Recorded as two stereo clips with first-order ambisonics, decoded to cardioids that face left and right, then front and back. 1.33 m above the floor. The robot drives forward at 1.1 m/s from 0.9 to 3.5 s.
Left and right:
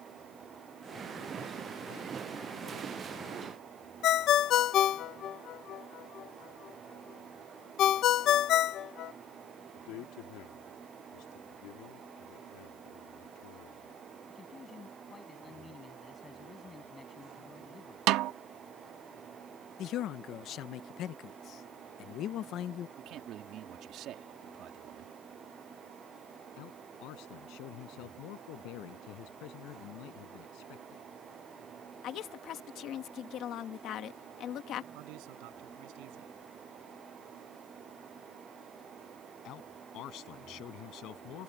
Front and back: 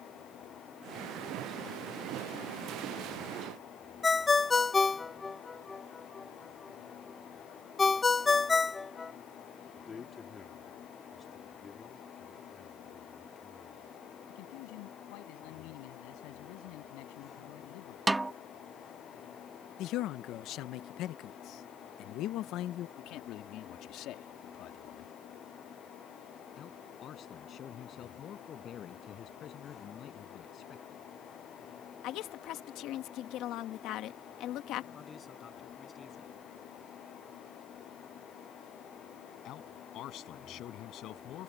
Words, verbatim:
The Huron girls shall make you petticoats, and we will find you... You can't really mean what you say, replied the woman. Alp Arslan showed himself more forbearing to his prisoner than might have been expected. I guess the Presbyterians could get along without it, and look after... I'll do so, Doctor Christensen. Alp Arslan showed himself more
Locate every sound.
4.0 s a ringtone: 75° left
9.7 s a man speaking: 70° left
14.3 s a man speaking: 20° left
18.1 s a snare drum: 100° right
19.8 s a man speaking: 45° left
23.0 s a man speaking: 40° right
26.6 s a man speaking: 60° left
32.0 s a woman speaking: 40° left
34.9 s a man speaking: 70° right
39.5 s a man speaking: 50° left